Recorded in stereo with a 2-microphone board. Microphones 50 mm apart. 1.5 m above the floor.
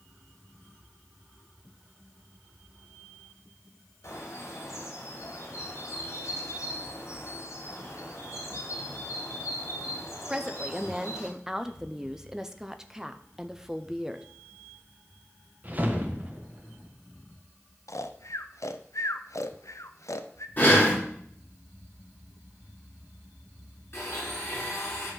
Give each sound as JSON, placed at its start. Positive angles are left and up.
{"t": 4.0, "sound": "a bird", "side_deg": 70, "distance_m": 2.5}
{"t": 10.3, "sound": "a woman speaking", "side_deg": -10, "distance_m": 0.7}
{"t": 15.6, "sound": "a whoosh", "side_deg": -35, "distance_m": 1.3}
{"t": 17.9, "sound": "snoring", "side_deg": 80, "distance_m": 0.6}
{"t": 20.6, "sound": "breathing", "side_deg": 35, "distance_m": 2.5}
{"t": 23.9, "sound": "a blender", "side_deg": 50, "distance_m": 5.0}